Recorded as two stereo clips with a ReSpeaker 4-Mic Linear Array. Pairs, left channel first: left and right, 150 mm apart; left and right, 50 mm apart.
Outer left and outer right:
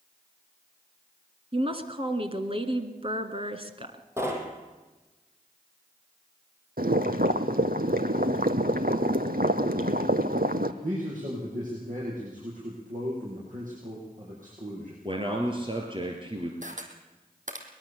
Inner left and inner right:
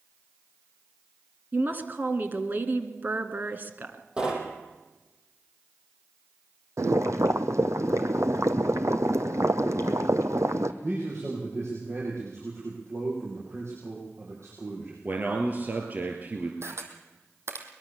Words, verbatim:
You must call me the Lady Berberisca. These are some of the disadvantages which would flow from the principle of exclusion. When on the subject, he would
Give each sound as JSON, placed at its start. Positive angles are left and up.
{"t": 1.5, "sound": "a woman speaking", "side_deg": -40, "distance_m": 1.9}
{"t": 4.2, "sound": "knocking", "side_deg": -20, "distance_m": 3.5}
{"t": 6.8, "sound": "boiling", "side_deg": -80, "distance_m": 1.0}
{"t": 10.8, "sound": "a man speaking", "side_deg": -65, "distance_m": 6.0}
{"t": 15.1, "sound": "a man speaking", "side_deg": -35, "distance_m": 2.5}
{"t": 16.6, "sound": "a camera shutter", "side_deg": -60, "distance_m": 2.5}